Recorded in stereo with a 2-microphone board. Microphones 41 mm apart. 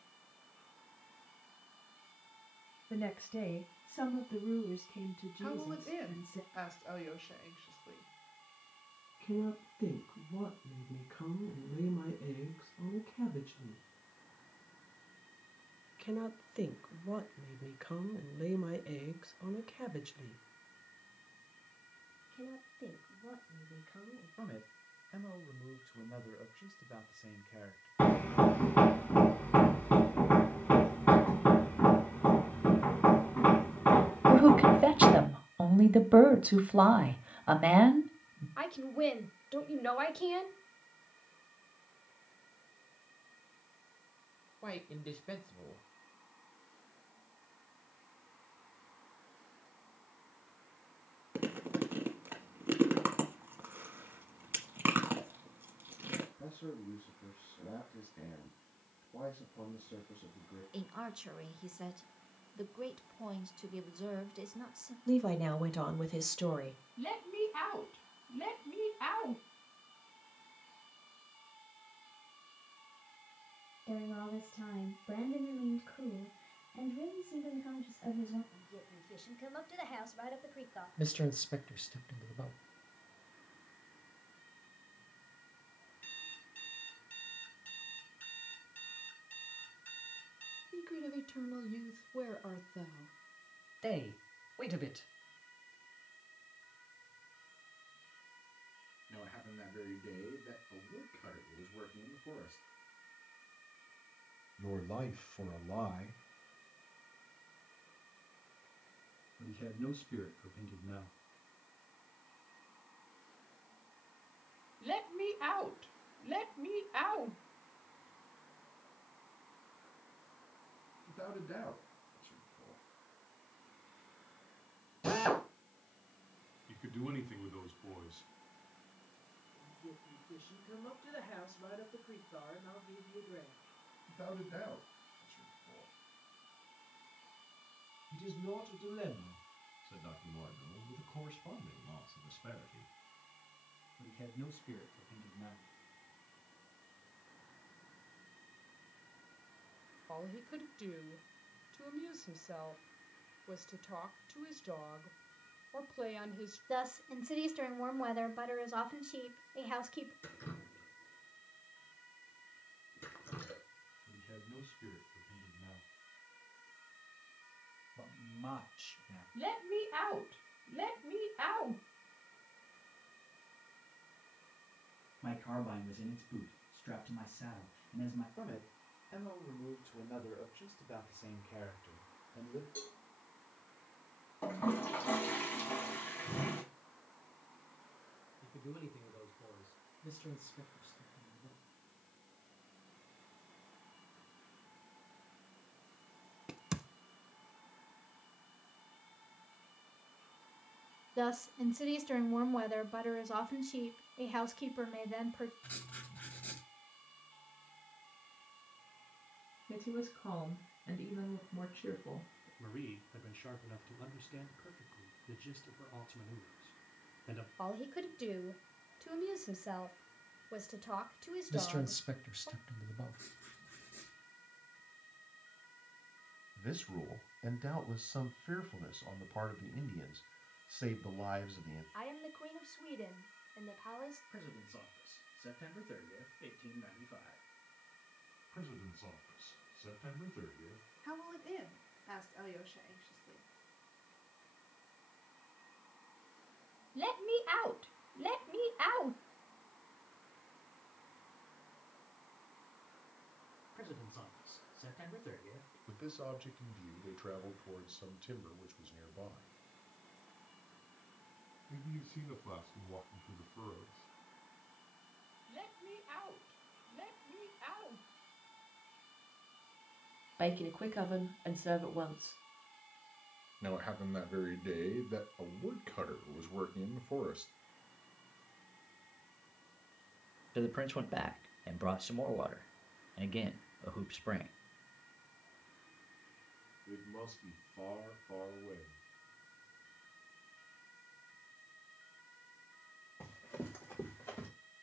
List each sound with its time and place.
2.9 s a woman speaking: 45° left (ahead or behind), 1.3 m; by 6.4 s 75° left (ahead or behind), 3 m
5.4 s a woman speaking: 5° left (ahead or behind), 1.4 m
9.2 s a woman speaking: 70° left (ahead or behind), 2.5 m
16.0 s a woman speaking: 20° right (ahead or behind), 0.9 m
22.3 s a woman speaking: 25° right (ahead or behind), 2 m
24.4 s a man speaking: 10° right (ahead or behind), 1.1 m
28.0 s hammering: 50° left (ahead or behind), 1.1 m
34.3 s a woman speaking: 40° right (ahead or behind), 1.1 m
38.6 s a woman speaking: 20° left (ahead or behind), 1.0 m
44.6 s a man speaking: 25° left (ahead or behind), 1.0 m
51.4 s chewing: 70° right (ahead or behind), 1.2 m
56.4 s a man speaking: 45° left (ahead or behind), 4.5 m
60.7 s a woman speaking: 25° right (ahead or behind), 1.0 m
65.1 s a woman speaking: 5° left (ahead or behind), 1.0 m
67.0 s a woman speaking: 35° left (ahead or behind), 2.5 m
73.9 s a woman speaking: 50° left (ahead or behind), 2 m
78.5 s a woman speaking: 15° left (ahead or behind), 1.3 m
81.0 s a man speaking: 35° left (ahead or behind), 1.1 m
86.0 s an alarm clock: 50° left (ahead or behind), 4 m
90.7 s a woman speaking: 20° left (ahead or behind), 1.2 m
93.8 s a man speaking: 5° right (ahead or behind), 1.8 m
99.1 s a man speaking: 70° left (ahead or behind), 3.5 m
104.6 s a man speaking: 25° left (ahead or behind), 1.3 m
109.4 s a man speaking: 45° left (ahead or behind), 3 m
114.8 s a woman speaking: 20° right (ahead or behind), 1.3 m
121.1 s a man speaking: 40° left (ahead or behind), 3.5 m
125.0 s a drill: 25° left (ahead or behind), 2.5 m
126.7 s a man speaking: 5° right (ahead or behind), 2.5 m
129.6 s a woman speaking: 75° left (ahead or behind), 5 m
134.1 s a man speaking: 75° left (ahead or behind), 5 m
138.1 s a man speaking: 35° left (ahead or behind), 3 m
144.0 s a man speaking: 65° left (ahead or behind), 2.5 m
150.1 s a woman speaking: 20° right (ahead or behind), 0.9 m
156.7 s a woman speaking: 25° right (ahead or behind), 1.0 m
160.2 s dripping: 80° left, 1.4 m
164.1 s a man speaking: 40° left (ahead or behind), 2.5 m
168.0 s a man speaking: 5° right (ahead or behind), 1.6 m
169.3 s a woman speaking: 45° right (ahead or behind), 1.3 m
175.2 s a man speaking: 65° left (ahead or behind), 5 m
178.4 s a man speaking: 80° left, 5 m
182.8 s a cowbell: 55° left (ahead or behind), 3.5 m
184.4 s a toilet flushing: 65° left (ahead or behind), 1.9 m
188.4 s a man speaking: 75° left (ahead or behind), 3.5 m
190.0 s a man speaking: 65° left (ahead or behind), 4 m
196.5 s a crack: 20° right (ahead or behind), 0.6 m
201.2 s a woman speaking: 10° right (ahead or behind), 1.1 m
205.6 s writing: 45° left (ahead or behind), 1.2 m
209.7 s a woman speaking: 70° left (ahead or behind), 4 m
212.6 s a man speaking: 40° left (ahead or behind), 3 m
217.6 s a woman speaking: 20° right (ahead or behind), 1.0 m
221.5 s a man speaking: 5° left (ahead or behind), 1.4 m
223.1 s writing: 90° left, 4.5 m
226.6 s a man speaking: 35° right (ahead or behind), 1.5 m
231.9 s a woman speaking: 20° left (ahead or behind), 1.3 m
234.3 s a man speaking: 70° left (ahead or behind), 4.5 m
238.5 s a man speaking: 45° left (ahead or behind), 3 m
241.0 s a woman speaking: 10° left (ahead or behind), 3 m
246.9 s a woman speaking: 45° right (ahead or behind), 1.1 m
253.8 s a man speaking: 50° left (ahead or behind), 3 m
255.9 s a man speaking: 25° right (ahead or behind), 1.4 m
261.7 s a man speaking: 40° left (ahead or behind), 3 m
265.5 s a woman speaking: 25° right (ahead or behind), 1.5 m
270.4 s a woman speaking: 55° right (ahead or behind), 1.6 m
273.6 s a man speaking: 30° right (ahead or behind), 1.2 m
280.6 s a man speaking: 5° right (ahead or behind), 0.9 m
286.9 s a man speaking: 65° left (ahead or behind), 3.5 m
293.2 s running footsteps: 85° left, 5 m